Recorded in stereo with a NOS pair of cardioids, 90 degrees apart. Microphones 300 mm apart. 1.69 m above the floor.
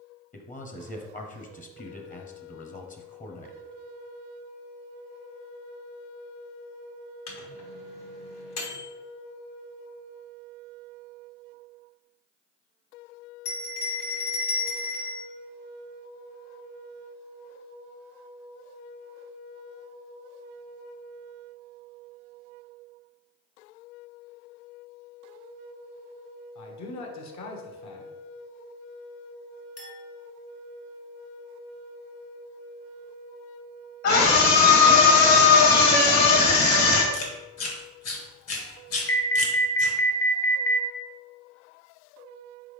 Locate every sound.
0.3 s a man speaking: 25° left, 0.8 m
7.3 s a microwave: 65° left, 1.3 m
13.4 s a bell: 50° left, 1.5 m
26.6 s a man speaking: 60° left, 1.1 m
29.8 s a clink: 55° left, 1.9 m
34.0 s a scream: 65° left, 1.9 m
37.1 s chewing: 55° left, 1.3 m
39.1 s an alarm: 45° left, 0.9 m